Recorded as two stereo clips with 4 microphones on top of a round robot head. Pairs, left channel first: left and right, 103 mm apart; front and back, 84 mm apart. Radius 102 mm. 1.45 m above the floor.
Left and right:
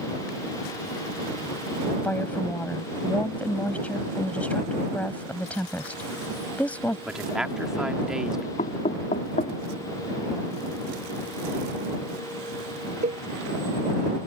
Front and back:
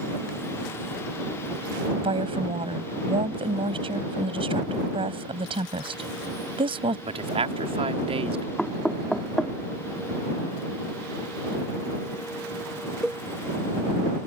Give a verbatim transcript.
Fire from water, warmth and moisture from the destructive breath of the tempest. This was... But if after five days...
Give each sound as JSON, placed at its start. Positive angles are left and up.
{"t": 2.0, "sound": "a woman speaking", "azimuth_deg": 170}
{"t": 7.1, "sound": "a man speaking", "azimuth_deg": -175}
{"t": 8.6, "sound": "knocking", "azimuth_deg": 90}
{"t": 13.0, "sound": "a cowbell", "azimuth_deg": -90}